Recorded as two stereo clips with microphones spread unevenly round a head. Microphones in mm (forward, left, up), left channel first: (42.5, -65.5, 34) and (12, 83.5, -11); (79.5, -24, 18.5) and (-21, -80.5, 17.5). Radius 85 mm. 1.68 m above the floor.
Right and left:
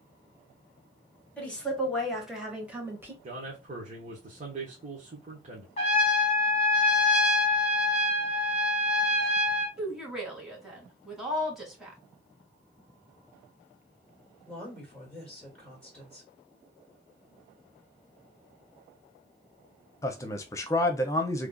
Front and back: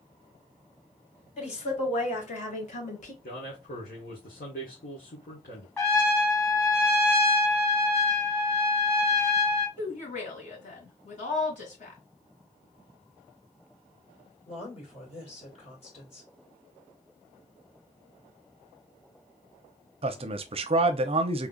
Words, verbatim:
Did he slip away after having come and peeked? John F. Pershing was the Sunday school superintendent. To Euralia, then, with all dispatch. Long before this, said Constance. Custom has prescribed that on these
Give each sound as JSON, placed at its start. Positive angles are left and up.
{"t": 1.4, "sound": "a woman speaking", "azimuth_deg": 5, "distance_m": 2.5}
{"t": 3.2, "sound": "a man speaking", "azimuth_deg": 50, "distance_m": 1.3}
{"t": 5.8, "sound": "a trumpet", "azimuth_deg": -40, "distance_m": 1.4}
{"t": 9.8, "sound": "a woman speaking", "azimuth_deg": 15, "distance_m": 2.5}
{"t": 14.5, "sound": "a woman speaking", "azimuth_deg": 5, "distance_m": 2.5}
{"t": 20.0, "sound": "a man speaking", "azimuth_deg": -135, "distance_m": 0.6}